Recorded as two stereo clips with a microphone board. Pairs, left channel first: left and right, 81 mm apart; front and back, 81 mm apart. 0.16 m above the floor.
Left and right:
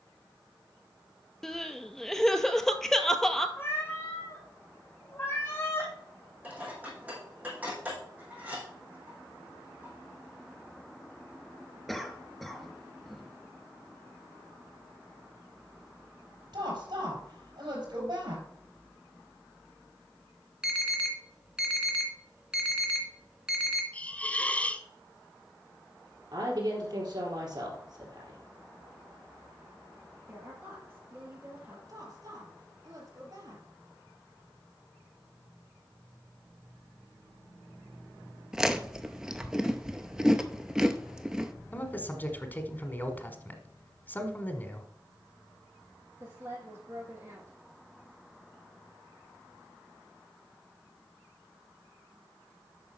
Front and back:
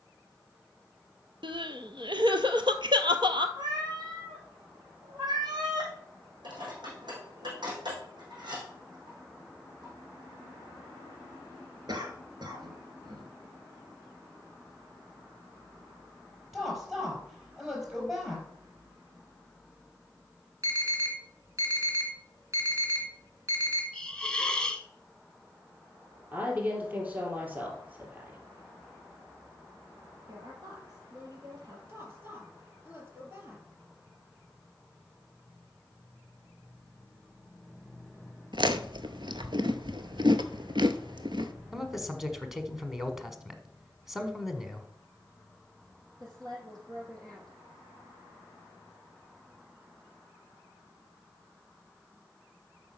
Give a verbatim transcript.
Stop, stop, and let's go back. I begin to think so myself, said Patty. Here are clocks. Where we both have. Stop, stop, and let's go back. Some of the subjects were taken from the Old Testament, some from the New. The sled was broken out.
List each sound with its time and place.
1.4 s crying: 175° left, 0.8 m
3.6 s a cat meowing: 150° left, 2.5 m
6.4 s dishes clattering: 160° right, 4.5 m
11.9 s a cough: straight behind, 2.5 m
16.5 s a woman speaking: 95° right, 4.5 m
20.6 s an alarm: 165° right, 2 m
23.9 s a hiss: 60° left, 0.9 m
26.3 s a woman speaking: 115° right, 4 m
30.3 s a woman speaking: 150° right, 5 m
31.9 s a woman speaking: 125° right, 4.5 m
38.5 s chewing: 170° right, 0.7 m
41.7 s a man speaking: 100° left, 1.2 m
46.2 s a woman speaking: 145° right, 5.5 m